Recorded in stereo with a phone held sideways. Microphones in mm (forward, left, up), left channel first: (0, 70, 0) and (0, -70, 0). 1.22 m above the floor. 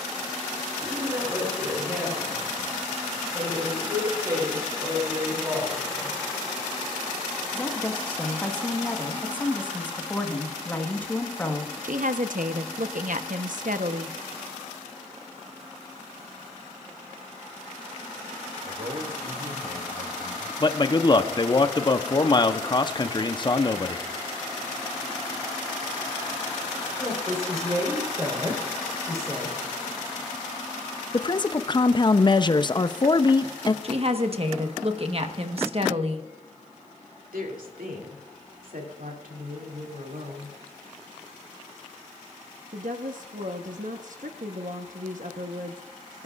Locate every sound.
0.8 s a woman speaking: 20° right (ahead or behind), 6.5 m
7.5 s a woman speaking: 10° left (ahead or behind), 1.4 m
11.8 s a woman speaking: 70° right (ahead or behind), 0.8 m
18.6 s a man speaking: 70° right (ahead or behind), 2.5 m
20.6 s a man speaking: 30° left (ahead or behind), 0.7 m
27.0 s a woman speaking: 25° right (ahead or behind), 4 m
31.1 s a woman speaking: 35° left (ahead or behind), 0.6 m
33.8 s a woman speaking: 45° right (ahead or behind), 1.2 m
37.3 s a woman speaking: 80° right, 2.5 m
42.7 s a woman speaking: 70° right (ahead or behind), 0.9 m